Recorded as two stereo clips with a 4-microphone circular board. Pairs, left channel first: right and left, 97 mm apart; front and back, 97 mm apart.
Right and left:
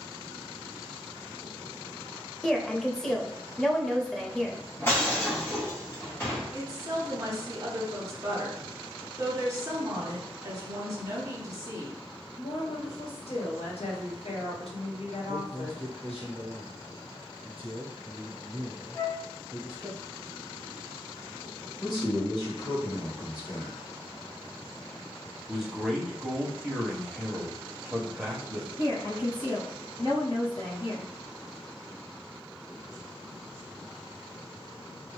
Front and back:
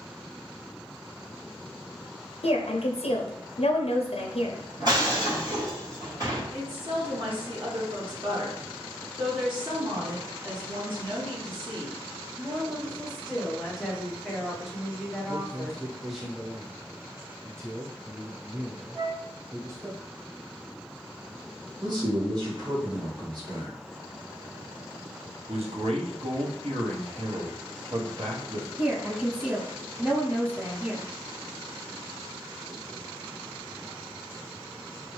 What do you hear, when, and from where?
2.4 s a woman speaking: 5° right, 0.6 m
4.8 s breaking glass: 150° right, 1.7 m
6.5 s a woman speaking: 150° left, 1.1 m
12.4 s a woman speaking: 90° right, 1.1 m
15.3 s a man speaking: 120° left, 1.2 m
18.9 s a flute: 145° right, 0.6 m
21.8 s a man speaking: 135° right, 1.7 m
25.5 s a man speaking: 175° left, 1.0 m
28.8 s a woman speaking: 110° right, 2.0 m